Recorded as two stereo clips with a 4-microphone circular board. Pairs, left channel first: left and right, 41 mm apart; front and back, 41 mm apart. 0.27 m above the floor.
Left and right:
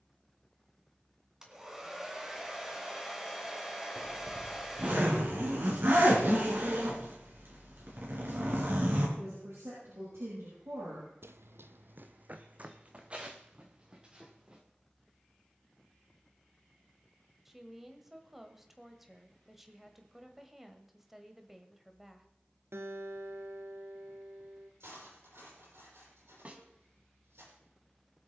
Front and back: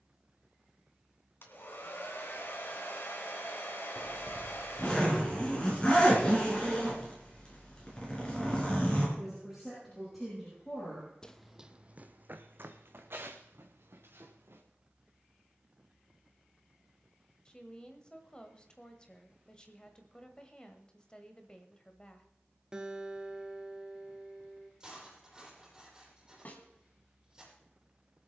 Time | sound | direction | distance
1.4 | a hair dryer | 15° right | 2.5 m
4.0 | a zipper | 60° right | 4.5 m
9.2 | a woman speaking | 85° right | 8.5 m
11.2 | running footsteps | 70° right | 0.6 m
17.4 | a woman speaking | 10° right | 1.4 m
22.7 | a guitar | 105° right | 1.4 m
24.8 | cutlery clinking | 100° right | 6 m
26.4 | a snare drum | 40° right | 2 m